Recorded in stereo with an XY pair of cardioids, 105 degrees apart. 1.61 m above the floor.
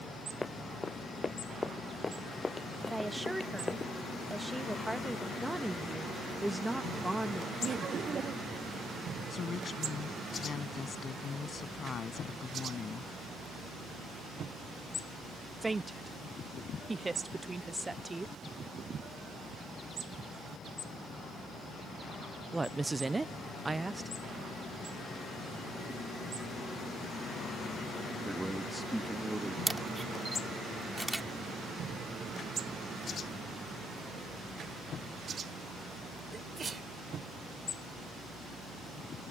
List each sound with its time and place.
0.4 s running footsteps: 25° left
2.9 s a woman speaking: 5° right
5.4 s a woman speaking: 5° right
7.6 s laughter: 45° right
9.3 s a woman speaking: 45° left
15.6 s a woman speaking: 20° right
22.5 s a woman speaking: 20° right
28.2 s a man speaking: 5° right
29.7 s a camera shutter: 15° right
36.3 s a sneeze: 35° right